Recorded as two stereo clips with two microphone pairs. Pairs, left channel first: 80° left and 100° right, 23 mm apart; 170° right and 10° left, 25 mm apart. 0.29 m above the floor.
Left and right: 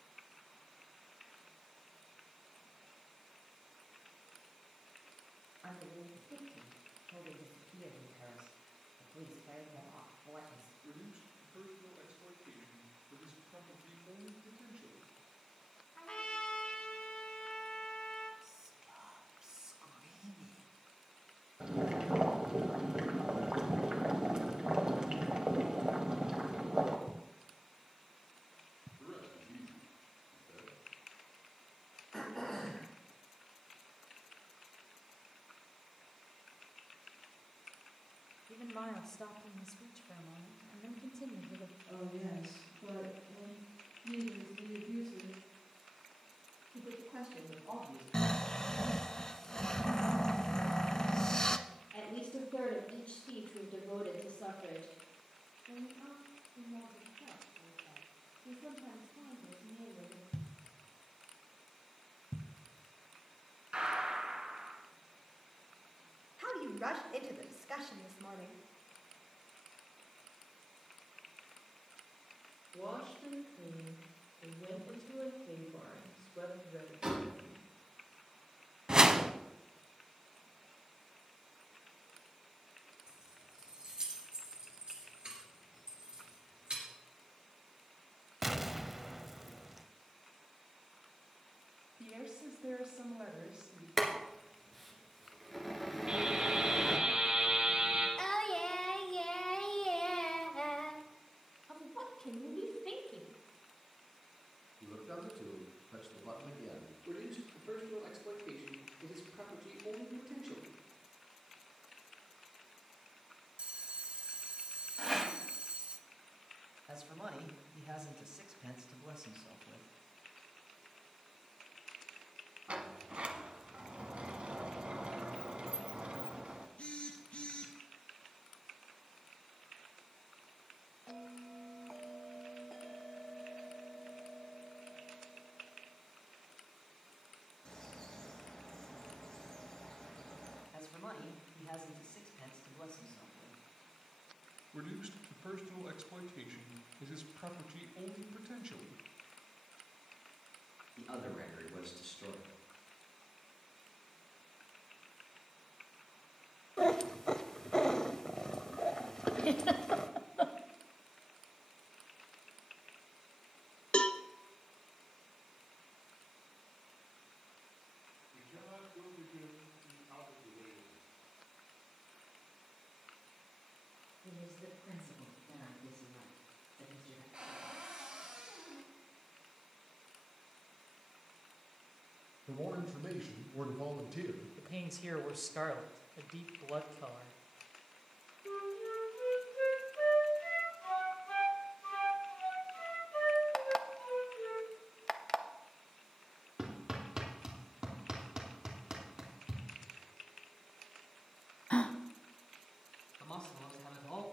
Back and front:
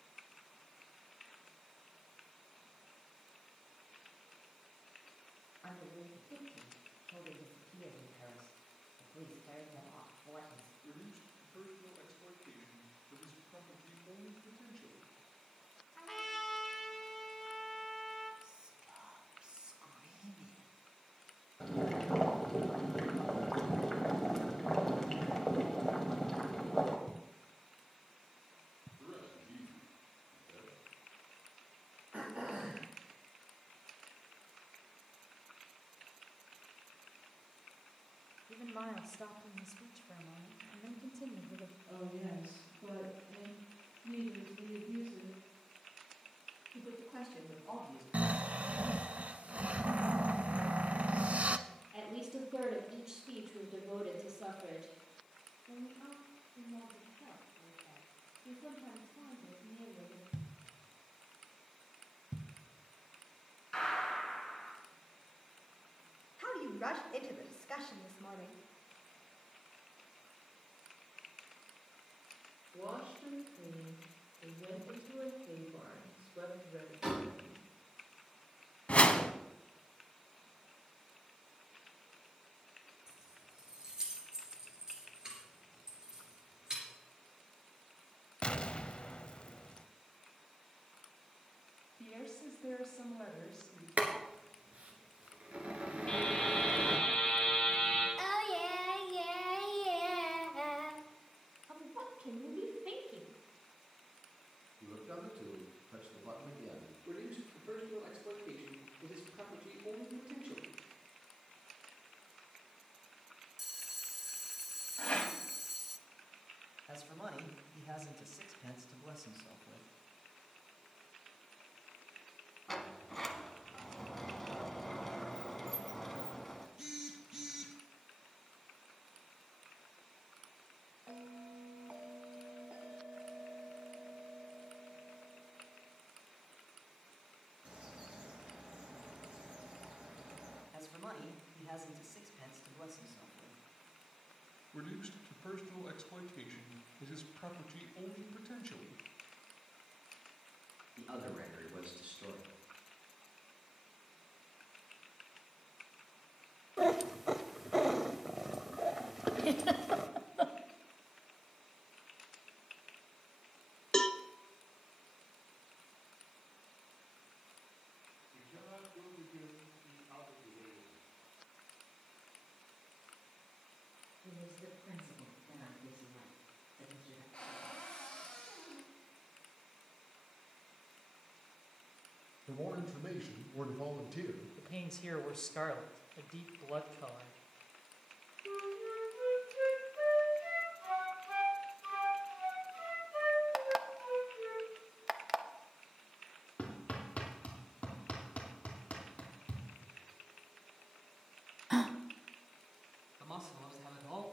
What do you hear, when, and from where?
5.6 s a woman speaking: 105° right, 3 m
10.8 s a man speaking: 90° right, 5 m
16.0 s a trumpet: 100° left, 2 m
18.4 s whispering: 40° right, 2 m
21.6 s boiling: 105° right, 1.6 m
27.1 s a thud: 120° right, 0.6 m
29.0 s a man speaking: straight ahead, 6 m
32.1 s throat clearing: 5° left, 4.5 m
38.5 s a woman speaking: 100° left, 1.0 m
41.9 s a woman speaking: straight ahead, 6.5 m
46.7 s a woman speaking: 80° right, 5.5 m
48.1 s snoring: 25° left, 0.6 m
51.9 s a woman speaking: 70° left, 7 m
55.7 s a woman speaking: 135° right, 7 m
60.3 s a thud: 40° left, 0.9 m
63.7 s a gunshot: 100° right, 3.5 m
66.4 s a woman speaking: 150° right, 1.6 m
72.7 s a woman speaking: 5° left, 7.5 m
77.0 s a door slam: 55° right, 6 m
78.9 s a whoosh: 155° right, 0.7 m
83.1 s keys jangling: 55° right, 3 m
88.4 s an explosion: straight behind, 0.5 m
92.0 s a woman speaking: 100° right, 1.6 m
94.0 s boiling: 10° right, 1.9 m
96.1 s a buzzer: 135° right, 7 m
98.2 s singing: 110° left, 1.3 m
101.7 s a woman speaking: 20° left, 2 m
104.8 s a man speaking: 5° right, 2.5 m
107.0 s a man speaking: 30° right, 6.5 m
113.6 s a bell: 70° right, 0.5 m
115.0 s a rattle: 175° right, 1.4 m
116.9 s a man speaking: 65° right, 1.5 m
122.7 s a sliding door: 95° right, 1.0 m
126.8 s a phone buzzing: 70° left, 2.0 m
131.1 s a bell: straight ahead, 1.1 m
137.7 s a bird: 25° left, 2.5 m
140.7 s a man speaking: 85° left, 2.5 m
144.7 s a man speaking: 125° right, 1.4 m
151.0 s a man speaking: 5° left, 4 m
156.8 s a cat meowing: 75° left, 0.6 m
159.4 s a giggle: 100° left, 0.7 m
163.9 s a cowbell: 120° left, 0.5 m
168.3 s a man speaking: 55° right, 6.5 m
174.2 s a woman speaking: 10° left, 5 m
177.3 s a cupboard door: 135° right, 6 m
182.5 s a man speaking: 50° right, 1.4 m
184.6 s a man speaking: 165° left, 1.1 m
188.4 s a flute: 45° left, 4 m
193.5 s an alarm clock: 70° left, 0.6 m
196.6 s hammering: 150° right, 2.5 m
201.7 s a gasp: 85° left, 0.6 m
203.2 s a man speaking: 60° left, 2 m